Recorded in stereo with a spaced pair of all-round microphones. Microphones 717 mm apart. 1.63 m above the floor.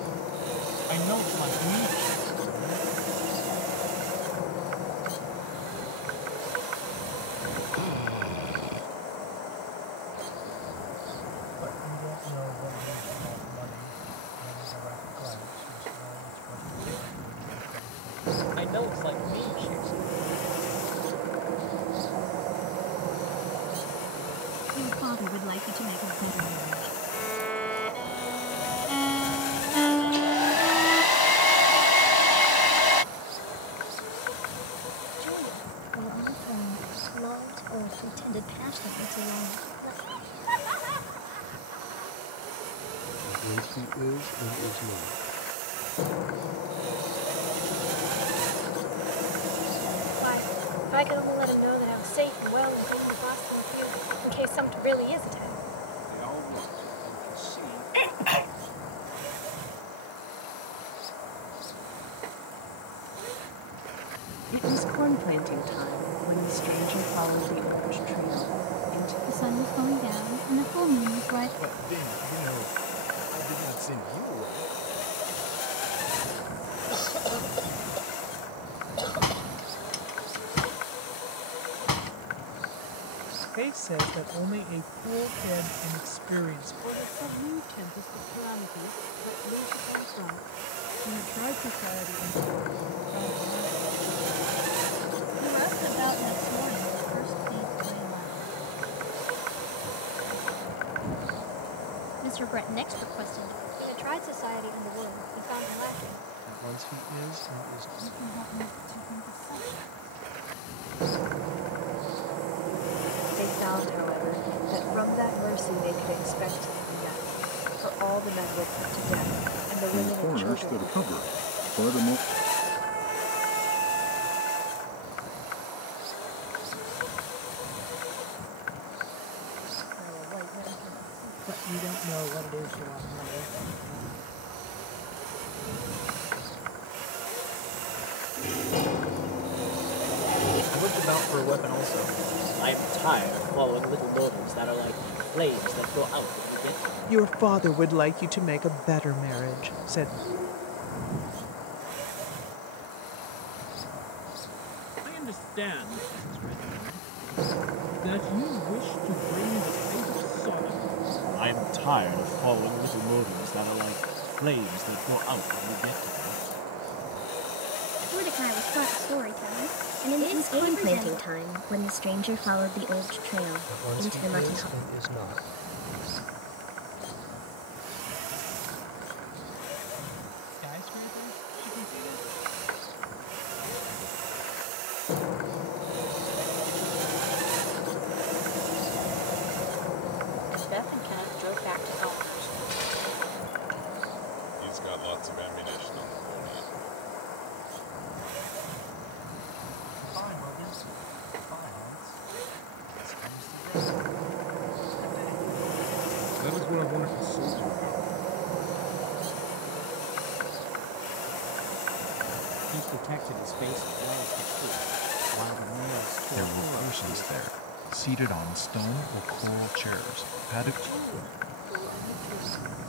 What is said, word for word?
I know it's like me. But we don't know what it is about money and direct clients, which is I know it's like me, Jason. Your father would like you to make a better marriage. Pretended passion for too long. Against he is and is not. Why, if I could only let him know that I was safe and well and in the Boston with you, in case something really is attacked. They all look and see. It was corn planting time when the stranger followed the orange trail into the sun was going down and the full moon was right. But then, you know, I did not send you away. Faith says that only a fool can inexperienced or that some new tempest of calamity that leads from God in a tribe society and we were up and about next morning with the first beat playing loud. Mister Breton next requested in a tribe society in the wood, we found him laughing. At once he is and is not. You can help me to think of something. They found, however, that from that mercy they could expect death, for all the men were put to death, and the women and children that are covered by the mo- But you don't know what it is you want money. I looked about for a weapon also. I am tired of following little daughters that are like flames that go out when you get them. Your father would like you to make a better marriage, said. I understand, Missus Redmond, that you wish to bring the fate of Sodom. I am tired of following little motives that are like flames that go out when you get to them. Mordecai was taught a storyteller, and in his corn planting time, when the stranger followed the old trail into the mutton hut. Is not. Skyscrapers? You can see this? Beth and Kenneth drove back to Elmhurst. He's got lots of ammunition on the pony. Fine, Mother. Fine, Hans. This comes to Brett. That is what I want to consult you about. He protected his face as well as his foot, while the males there were persons there, seated on stone or coral chairs, padded.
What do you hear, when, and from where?
0.9 s a man speaking: 40° left (ahead or behind)
7.8 s a drill: 90° left
11.6 s a man speaking: 45° left (ahead or behind)
18.6 s a man speaking: 70° left (ahead or behind)
24.8 s a woman speaking: 20° left (ahead or behind)
27.1 s a violin: centre (ahead or behind)
30.0 s a hair dryer: 30° left (ahead or behind)
35.2 s a woman speaking: 55° left (ahead or behind)
40.0 s laughter: 75° right (ahead or behind)
43.3 s a man speaking: 25° left (ahead or behind)
50.2 s a woman speaking: 80° left
56.1 s a man speaking: 40° left (ahead or behind)
57.9 s a sneeze: 35° left (ahead or behind)
64.5 s a woman speaking: 35° left (ahead or behind)
69.3 s a woman speaking: 30° right (ahead or behind)
71.6 s a man speaking: 80° left
76.9 s a cough: 5° left (ahead or behind)
79.2 s a door slam: 30° left (ahead or behind)
83.6 s a woman speaking: 45° right (ahead or behind)
86.8 s a woman speaking: 75° left (ahead or behind)
91.0 s a woman speaking: 15° left (ahead or behind)
95.4 s a woman speaking: 30° left (ahead or behind)
102.2 s a woman speaking: 45° left (ahead or behind)
103.8 s a woman speaking: 75° right (ahead or behind)
106.5 s a man speaking: 35° right (ahead or behind)
108.0 s a woman speaking: 35° left (ahead or behind)
113.4 s a woman speaking: 85° left
119.9 s a man speaking: 20° left (ahead or behind)
122.3 s a flute: 55° left (ahead or behind)
130.0 s a woman speaking: 60° right (ahead or behind)
131.5 s a man speaking: 5° right (ahead or behind)
133.0 s an explosion: 10° right (ahead or behind)
138.4 s a sliding door: 10° left (ahead or behind)
140.7 s a man speaking: 75° left (ahead or behind)
142.6 s a man speaking: 80° left
147.1 s a woman speaking: 70° left (ahead or behind)
150.2 s a shout: 85° left
155.1 s a woman speaking: 15° left (ahead or behind)
161.3 s a man speaking: 35° right (ahead or behind)
168.1 s a woman speaking: 15° right (ahead or behind)
170.2 s a woman speaking: 15° right (ahead or behind)
173.7 s a man speaking: 45° right (ahead or behind)
180.5 s a man speaking: 35° left (ahead or behind)
190.5 s a woman speaking: 65° left (ahead or behind)
192.7 s a gunshot: 85° left
194.6 s a man speaking: 50° left (ahead or behind)
200.0 s a man speaking: 60° left (ahead or behind)
206.4 s a man speaking: 15° right (ahead or behind)
212.7 s a man speaking: 30° right (ahead or behind)
216.3 s a man speaking: 40° left (ahead or behind)
220.8 s a woman speaking: 85° left